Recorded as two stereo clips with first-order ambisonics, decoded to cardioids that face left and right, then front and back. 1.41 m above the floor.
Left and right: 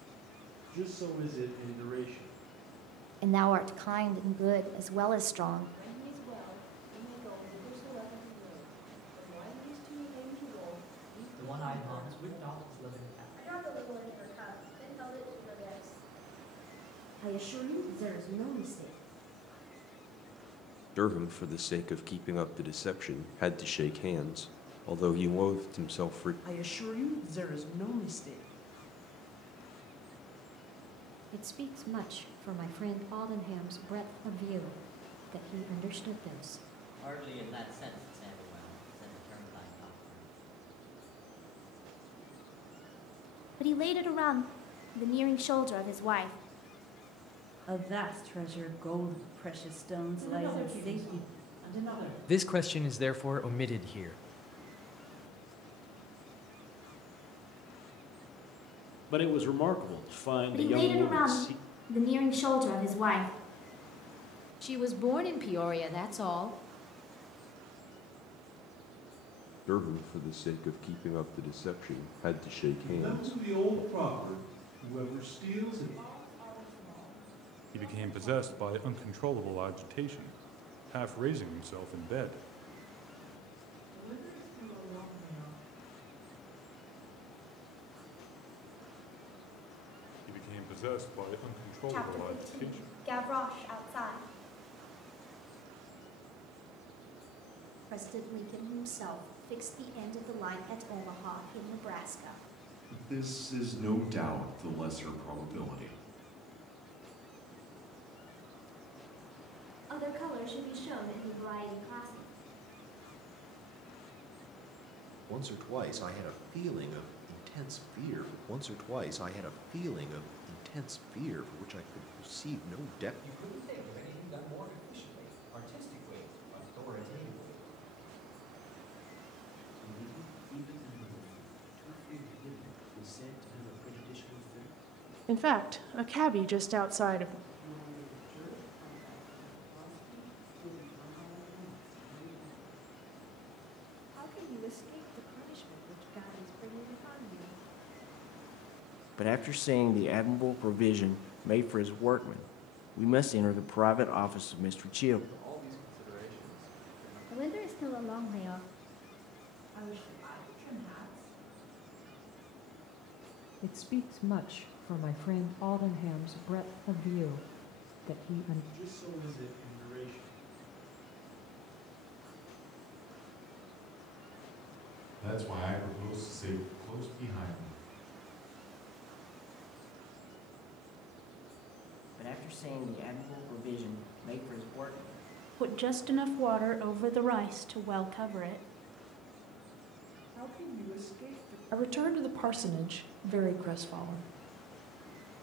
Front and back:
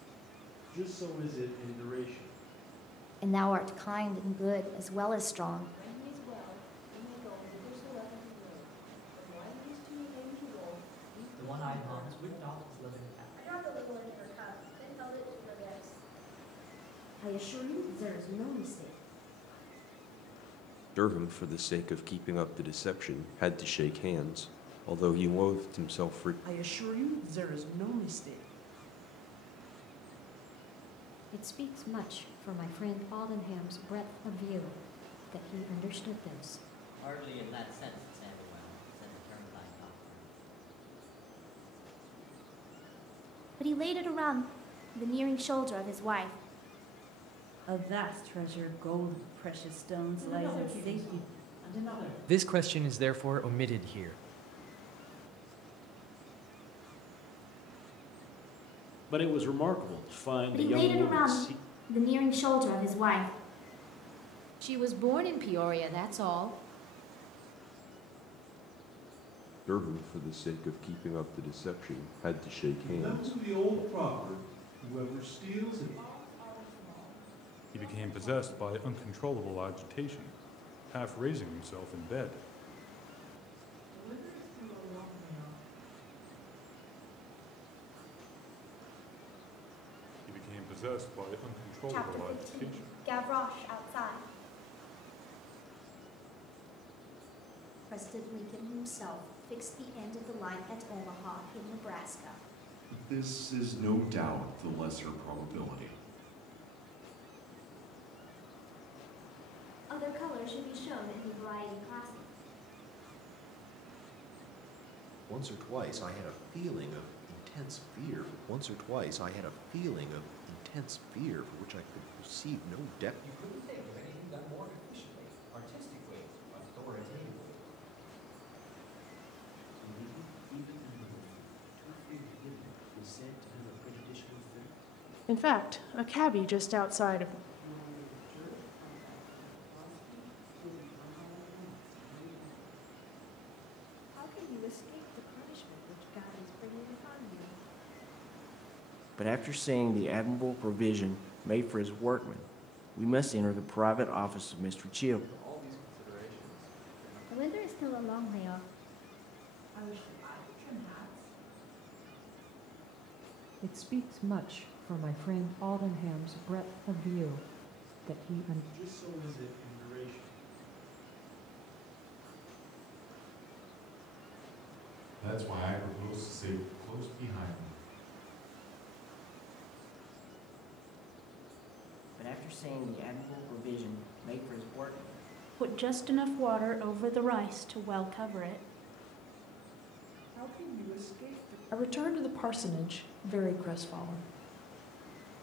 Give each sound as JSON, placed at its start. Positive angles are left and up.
{"t": 0.7, "sound": "a man speaking", "azimuth_deg": -90, "distance_m": 1.5}
{"t": 3.2, "sound": "a woman speaking", "azimuth_deg": -90, "distance_m": 0.8}
{"t": 5.8, "sound": "a woman speaking", "azimuth_deg": -50, "distance_m": 3.0}
{"t": 11.4, "sound": "a man speaking", "azimuth_deg": -145, "distance_m": 3.5}
{"t": 13.4, "sound": "a woman speaking", "azimuth_deg": -160, "distance_m": 6.5}
{"t": 17.2, "sound": "a woman speaking", "azimuth_deg": -60, "distance_m": 1.8}
{"t": 21.0, "sound": "a man speaking", "azimuth_deg": 35, "distance_m": 0.5}
{"t": 26.4, "sound": "a woman speaking", "azimuth_deg": 160, "distance_m": 1.2}
{"t": 31.3, "sound": "a woman speaking", "azimuth_deg": -50, "distance_m": 1.3}
{"t": 36.9, "sound": "a man speaking", "azimuth_deg": -5, "distance_m": 2.5}
{"t": 43.6, "sound": "a woman speaking", "azimuth_deg": 100, "distance_m": 0.8}
{"t": 47.7, "sound": "a woman speaking", "azimuth_deg": -165, "distance_m": 1.4}
{"t": 50.2, "sound": "a woman speaking", "azimuth_deg": -90, "distance_m": 3.5}
{"t": 52.3, "sound": "a man speaking", "azimuth_deg": 160, "distance_m": 0.6}
{"t": 59.1, "sound": "a man speaking", "azimuth_deg": 60, "distance_m": 1.0}
{"t": 60.5, "sound": "a woman speaking", "azimuth_deg": 30, "distance_m": 2.5}
{"t": 64.6, "sound": "a woman speaking", "azimuth_deg": 160, "distance_m": 1.0}
{"t": 69.7, "sound": "a man speaking", "azimuth_deg": 65, "distance_m": 0.5}
{"t": 72.8, "sound": "a man speaking", "azimuth_deg": -115, "distance_m": 2.5}
{"t": 76.0, "sound": "a woman speaking", "azimuth_deg": -135, "distance_m": 7.0}
{"t": 77.7, "sound": "a man speaking", "azimuth_deg": -70, "distance_m": 0.8}
{"t": 83.9, "sound": "a woman speaking", "azimuth_deg": -150, "distance_m": 3.5}
{"t": 90.3, "sound": "a man speaking", "azimuth_deg": 115, "distance_m": 1.0}
{"t": 91.9, "sound": "a woman speaking", "azimuth_deg": 15, "distance_m": 3.5}
{"t": 97.9, "sound": "a woman speaking", "azimuth_deg": -85, "distance_m": 1.7}
{"t": 102.9, "sound": "a man speaking", "azimuth_deg": -165, "distance_m": 2.5}
{"t": 109.9, "sound": "a woman speaking", "azimuth_deg": -40, "distance_m": 4.5}
{"t": 115.3, "sound": "a man speaking", "azimuth_deg": -115, "distance_m": 1.6}
{"t": 118.5, "sound": "a man speaking", "azimuth_deg": -175, "distance_m": 0.6}
{"t": 123.2, "sound": "a man speaking", "azimuth_deg": -125, "distance_m": 5.5}
{"t": 129.8, "sound": "a man speaking", "azimuth_deg": 5, "distance_m": 3.0}
{"t": 135.3, "sound": "a woman speaking", "azimuth_deg": -40, "distance_m": 0.6}
{"t": 137.4, "sound": "a woman speaking", "azimuth_deg": 180, "distance_m": 6.0}
{"t": 144.2, "sound": "a woman speaking", "azimuth_deg": -20, "distance_m": 2.0}
{"t": 149.2, "sound": "a man speaking", "azimuth_deg": 95, "distance_m": 0.5}
{"t": 155.3, "sound": "a man speaking", "azimuth_deg": -125, "distance_m": 2.5}
{"t": 157.3, "sound": "a woman speaking", "azimuth_deg": 20, "distance_m": 0.7}
{"t": 159.7, "sound": "a woman speaking", "azimuth_deg": -145, "distance_m": 6.5}
{"t": 163.6, "sound": "a woman speaking", "azimuth_deg": 120, "distance_m": 0.6}
{"t": 168.7, "sound": "a man speaking", "azimuth_deg": -145, "distance_m": 3.5}
{"t": 175.2, "sound": "a man speaking", "azimuth_deg": -165, "distance_m": 6.5}
{"t": 182.2, "sound": "a man speaking", "azimuth_deg": 40, "distance_m": 1.8}
{"t": 185.6, "sound": "a woman speaking", "azimuth_deg": -130, "distance_m": 1.0}
{"t": 190.3, "sound": "a woman speaking", "azimuth_deg": -150, "distance_m": 3.0}
{"t": 191.7, "sound": "a woman speaking", "azimuth_deg": -70, "distance_m": 1.4}